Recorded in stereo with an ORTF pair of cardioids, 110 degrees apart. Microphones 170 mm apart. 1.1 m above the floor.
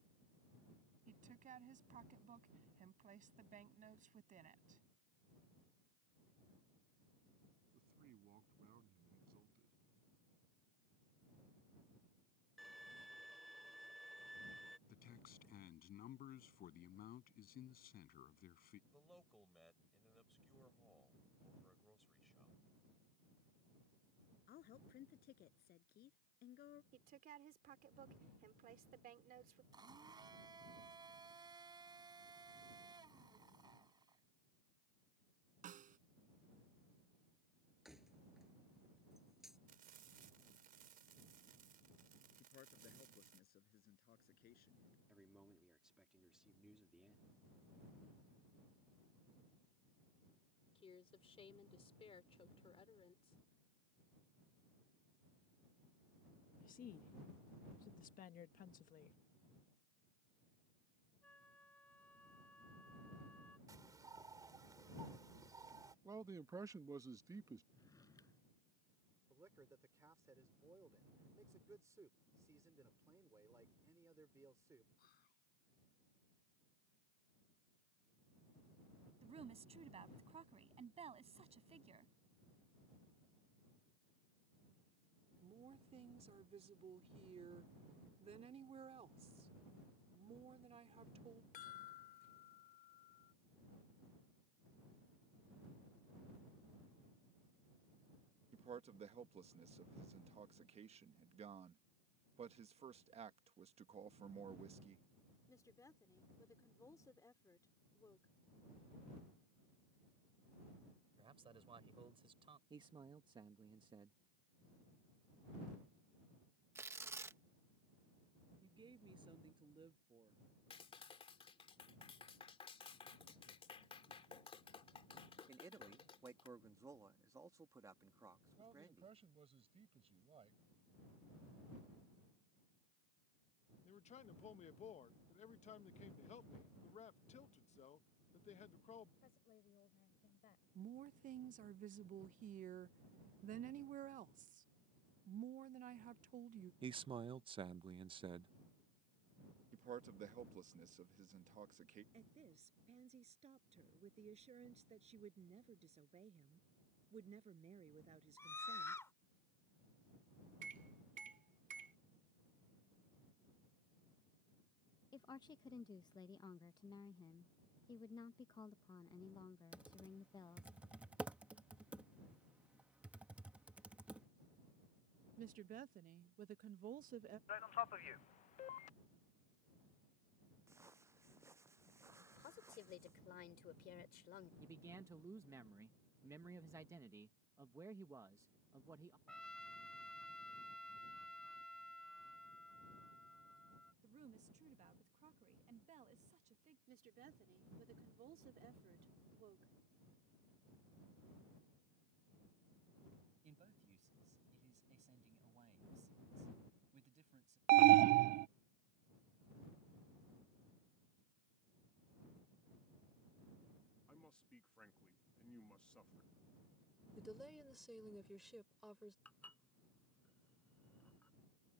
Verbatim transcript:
He took out his pocketbook and placed the banknotes within it. The three walked round him and exulted. The text and numbers for the amount is in the center of their feet. The local met in an obscure hall over a grocery shop. I'll help print the ticket, said Keith, and go... He took out his pocketbook and placed the banknotes with... Part of the helplessness of his intoxication. Every moment we are expecting to receive news of the end. Tears of shame and despair choked her utterance. I see, said the Spaniard pensively. Well, the impression was as deep as... The liquor that the calf's head is boiled in makes a good soup, seasoned in a plain way like any other veal soup. The room is strewed about with crockery, and Belle is such a figure. More things are visible here than anywhere else. More than I have told... Part of the helplessness of his intoxication had gone, but his first act was to call for more whiskey. Mister Bethany, with a convulsive effort, woke. Perhaps that is why he holds his tongue. He smiled sadly and said, You gave me something to live for. In Italy, white gorgonzola is also put up in crocks with well, brandy. The impression was as deep as you like. They were trying to pull me aboard, but every time they came to help me, the raft tilted so that they had to crawl... Presently the old man came back. More things are visible here than anywhere else. More than I have told you. He smiled sadly and said... Part of the helplessness of his intoxication. At this, Pansy stopped her with the assurance that she would never disobey him, would never marry without his consent. If Archie could induce Lady Ongar to marry him, he would not be called upon any longer to ring the bells. Mister Bethany, with a convulsive effort... Right on top of you. Positively declined to appear at Schlung. He began to lose memory, memory of his identity, of where he was, of what he... The room is strewed about with crockery, and Belle is such a fig... Mister Bethany, with a convulsive effort, woke. In both uses, it is a sending away of sins, with the difference... I must speak frankly, and you must suffer. The delay in the sailing of your ship offers...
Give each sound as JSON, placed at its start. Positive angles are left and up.
{"t": 1.1, "sound": "a woman speaking", "azimuth_deg": -50}
{"t": 7.7, "sound": "a man speaking", "azimuth_deg": -65}
{"t": 12.6, "sound": "a violin", "azimuth_deg": 0}
{"t": 14.9, "sound": "a man speaking", "azimuth_deg": 65}
{"t": 18.9, "sound": "a man speaking", "azimuth_deg": 0}
{"t": 24.5, "sound": "a woman speaking", "azimuth_deg": 70}
{"t": 26.9, "sound": "a woman speaking", "azimuth_deg": -60}
{"t": 29.7, "sound": "a blender", "azimuth_deg": -25}
{"t": 35.6, "sound": "a snare drum", "azimuth_deg": -55}
{"t": 37.9, "sound": "keys jangling", "azimuth_deg": 0}
{"t": 39.7, "sound": "frying", "azimuth_deg": -60}
{"t": 42.4, "sound": "a man speaking", "azimuth_deg": 70}
{"t": 45.1, "sound": "a man speaking", "azimuth_deg": -5}
{"t": 50.8, "sound": "a woman speaking", "azimuth_deg": 35}
{"t": 56.6, "sound": "a woman speaking", "azimuth_deg": 60}
{"t": 61.2, "sound": "a flute", "azimuth_deg": 10}
{"t": 63.7, "sound": "a bird", "azimuth_deg": -20}
{"t": 66.0, "sound": "a man speaking", "azimuth_deg": -20}
{"t": 67.7, "sound": "a drawer", "azimuth_deg": 20}
{"t": 69.3, "sound": "a man speaking", "azimuth_deg": -20}
{"t": 75.0, "sound": "whispering", "azimuth_deg": 70}
{"t": 79.2, "sound": "a woman speaking", "azimuth_deg": -40}
{"t": 85.4, "sound": "a woman speaking", "azimuth_deg": -40}
{"t": 91.5, "sound": "a chime", "azimuth_deg": 65}
{"t": 98.5, "sound": "a man speaking", "azimuth_deg": -40}
{"t": 105.5, "sound": "a woman speaking", "azimuth_deg": 20}
{"t": 111.2, "sound": "a man speaking", "azimuth_deg": -35}
{"t": 112.7, "sound": "a man speaking", "azimuth_deg": -30}
{"t": 116.8, "sound": "tearing paper", "azimuth_deg": -15}
{"t": 118.6, "sound": "a woman speaking", "azimuth_deg": -30}
{"t": 120.7, "sound": "a clap", "azimuth_deg": 35}
{"t": 125.5, "sound": "a man speaking", "azimuth_deg": -20}
{"t": 128.6, "sound": "a man speaking", "azimuth_deg": -35}
{"t": 133.8, "sound": "a man speaking", "azimuth_deg": 45}
{"t": 139.2, "sound": "a woman speaking", "azimuth_deg": 65}
{"t": 140.8, "sound": "a woman speaking", "azimuth_deg": -55}
{"t": 146.8, "sound": "a man speaking", "azimuth_deg": -35}
{"t": 149.7, "sound": "a man speaking", "azimuth_deg": -50}
{"t": 152.1, "sound": "a woman speaking", "azimuth_deg": -40}
{"t": 158.4, "sound": "a scream", "azimuth_deg": 15}
{"t": 160.6, "sound": "a microwave", "azimuth_deg": -50}
{"t": 165.1, "sound": "a woman speaking", "azimuth_deg": 25}
{"t": 169.7, "sound": "typing on a keyboard", "azimuth_deg": -10}
{"t": 175.4, "sound": "a woman speaking", "azimuth_deg": -55}
{"t": 177.5, "sound": "a man speaking", "azimuth_deg": 50}
{"t": 180.7, "sound": "footsteps", "azimuth_deg": -15}
{"t": 182.2, "sound": "a woman speaking", "azimuth_deg": 65}
{"t": 184.6, "sound": "a man speaking", "azimuth_deg": -20}
{"t": 189.3, "sound": "a trumpet", "azimuth_deg": 5}
{"t": 194.0, "sound": "a woman speaking", "azimuth_deg": -45}
{"t": 196.9, "sound": "a woman speaking", "azimuth_deg": -65}
{"t": 203.4, "sound": "a man speaking", "azimuth_deg": -45}
{"t": 207.7, "sound": "an alarm", "azimuth_deg": -65}
{"t": 214.1, "sound": "a man speaking", "azimuth_deg": 5}
{"t": 217.2, "sound": "a woman speaking", "azimuth_deg": 0}
{"t": 219.2, "sound": "dishes clattering", "azimuth_deg": 10}